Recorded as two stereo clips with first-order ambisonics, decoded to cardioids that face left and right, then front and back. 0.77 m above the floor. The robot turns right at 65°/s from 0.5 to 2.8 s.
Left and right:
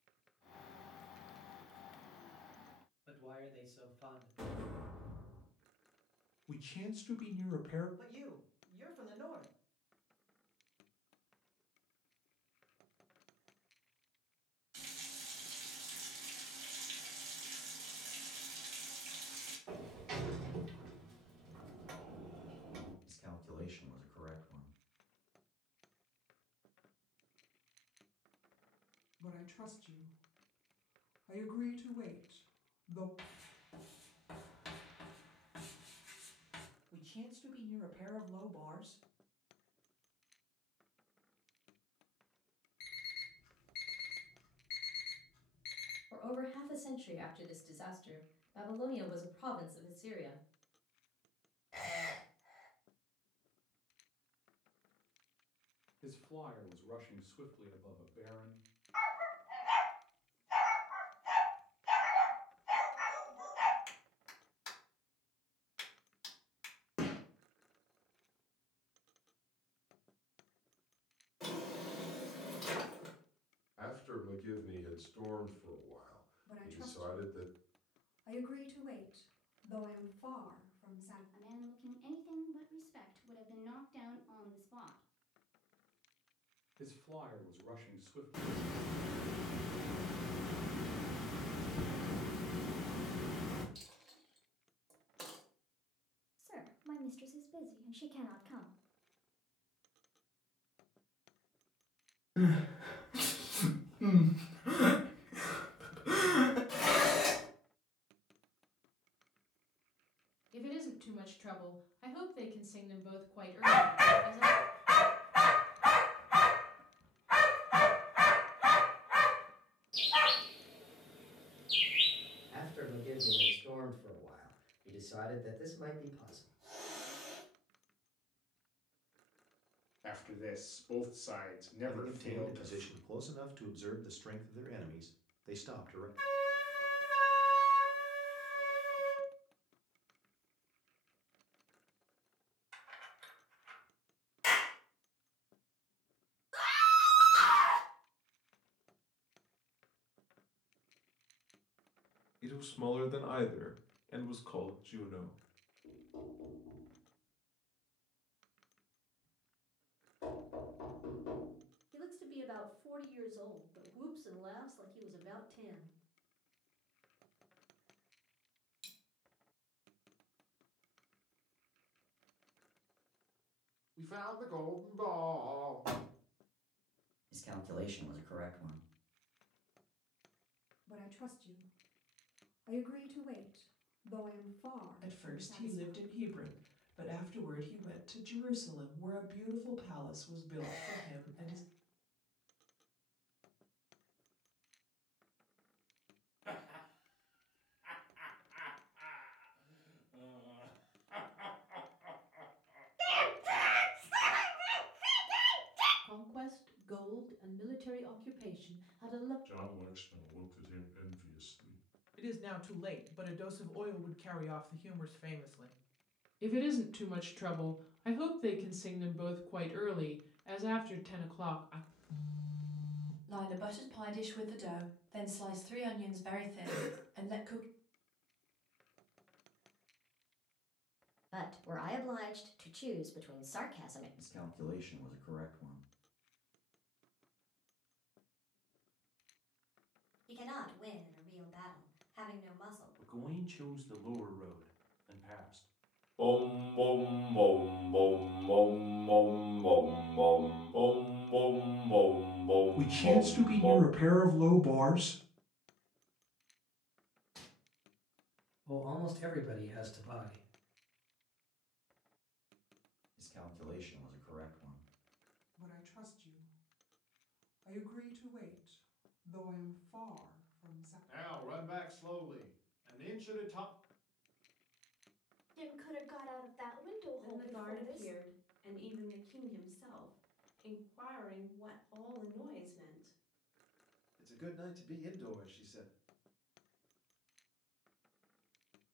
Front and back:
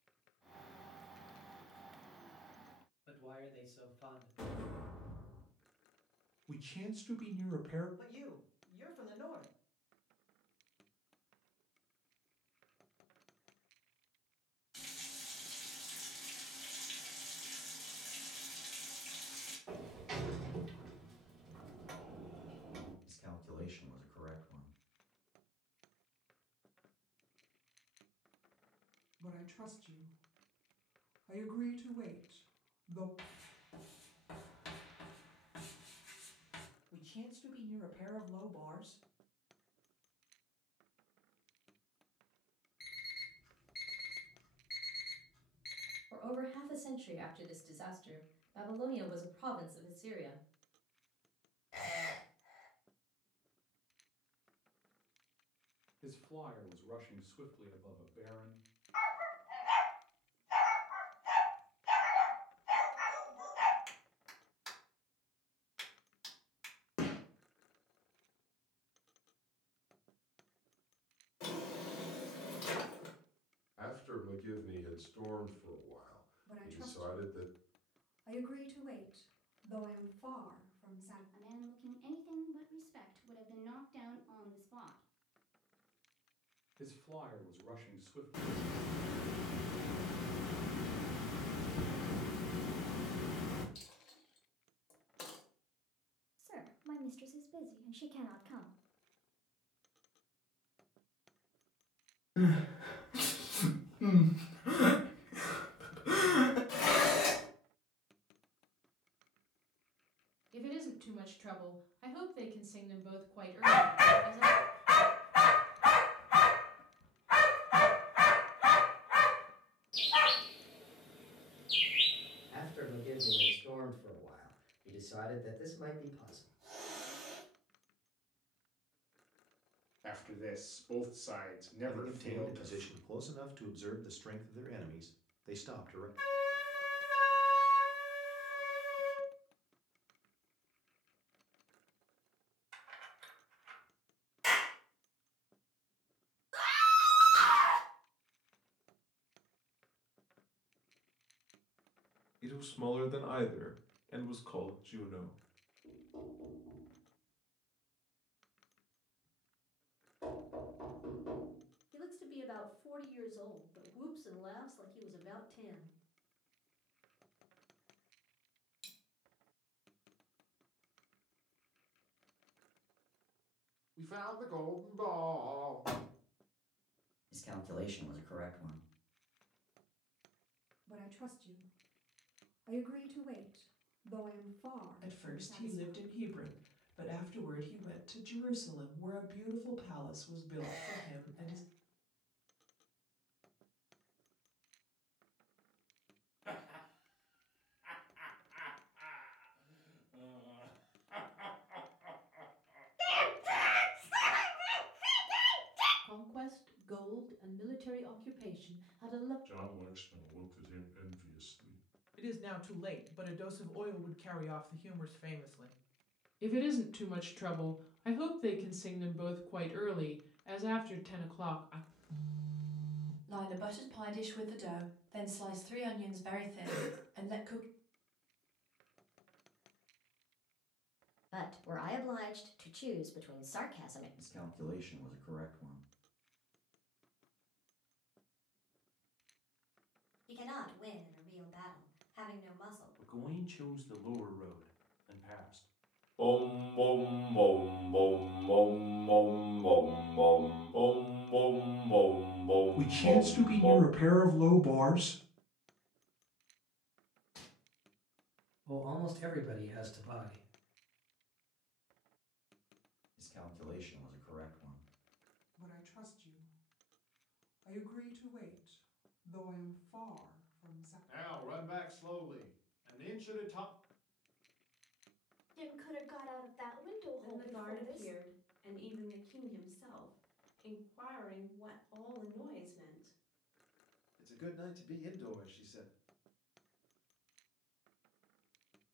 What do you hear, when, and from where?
3.1 s a man speaking: 10° left, 1.4 m
4.4 s an explosion: 30° right, 1.3 m
6.5 s a man speaking: 85° left, 0.5 m
8.0 s a man speaking: 30° right, 0.9 m
14.7 s a running tap: 85° right, 0.8 m
19.7 s a sliding door: 120° right, 0.5 m
23.1 s a man speaking: 10° left, 1.4 m
29.2 s a woman speaking: 100° left, 1.4 m
33.2 s writing: 20° left, 0.9 m
36.9 s a man speaking: 15° right, 1.0 m
42.8 s an alarm clock: 65° left, 0.6 m
46.1 s a woman speaking: 155° left, 1.0 m
51.7 s a squeak: 15° left, 1.2 m
56.0 s a man speaking: 55° left, 0.9 m
58.9 s a dog barking: 20° left, 1.2 m
63.9 s a clap: 85° left, 1.2 m
67.0 s a gunshot: 25° left, 0.8 m
71.4 s a drawer: 5° left, 1.1 m
73.8 s a man speaking: 25° left, 1.3 m
76.5 s a woman speaking: 90° left, 1.2 m
81.3 s a woman speaking: 170° left, 0.7 m
86.8 s a man speaking: 90° right, 0.8 m
88.3 s a hiss: 25° left, 0.7 m
93.8 s a dropped coin: 25° right, 0.6 m
96.4 s a woman speaking: 170° right, 0.5 m
102.4 s crying: 10° left, 0.8 m
106.7 s dishes clattering: 15° left, 0.6 m
110.5 s a woman speaking: 150° left, 0.9 m
113.6 s a dog barking: 15° left, 1.3 m
119.9 s a bird: 5° right, 0.7 m
122.5 s a man speaking: 5° left, 1.2 m
126.3 s a hiss: 130° right, 1.1 m
130.0 s a man speaking: 90° left, 0.8 m
131.9 s a man speaking: 130° right, 0.5 m
136.2 s a flute: 40° right, 1.1 m
142.7 s keys jangling: 140° right, 0.6 m
144.4 s a clap: 90° left, 1.2 m
146.5 s a scream: 175° right, 0.9 m
152.4 s a man speaking: 55° left, 0.5 m
155.8 s knocking: 85° left, 0.9 m
161.9 s a woman speaking: 55° right, 0.8 m
168.8 s a dropped coin: 45° right, 0.8 m
174.0 s a man speaking: 150° right, 0.7 m
175.8 s a door slam: 75° right, 1.0 m
177.3 s a man speaking: 75° right, 0.8 m
180.9 s a woman speaking: 110° left, 0.6 m
185.0 s a woman speaking: 25° left, 1.1 m
190.6 s a squeak: 130° left, 0.8 m
196.4 s laughter: 45° right, 0.8 m
203.0 s a scream: 60° right, 0.6 m
206.0 s a woman speaking: 135° right, 0.7 m
209.4 s a man speaking: 105° left, 1.5 m
212.2 s a woman speaking: 35° left, 0.6 m
216.4 s a woman speaking: 20° left, 0.5 m
221.9 s a phone buzzing: 90° left, 0.6 m
223.3 s a woman speaking: 150° right, 1.0 m
226.6 s a cough: 35° right, 1.0 m
231.3 s a woman speaking: straight ahead, 0.7 m
234.2 s a man speaking: 75° left, 0.5 m
240.3 s a woman speaking: 10° left, 1.3 m
243.0 s a man speaking: 5° right, 0.7 m
246.2 s singing: 25° left, 1.3 m
252.8 s a man speaking: 10° left, 1.6 m
257.4 s crumpling: straight ahead, 1.0 m
258.7 s a man speaking: 175° right, 1.3 m
263.2 s a man speaking: 35° right, 1.1 m
265.6 s a woman speaking: 10° left, 1.3 m
271.1 s a man speaking: 15° left, 1.3 m
275.6 s a woman speaking: 30° right, 1.2 m
277.2 s a woman speaking: 20° left, 1.3 m
284.2 s a man speaking: straight ahead, 0.8 m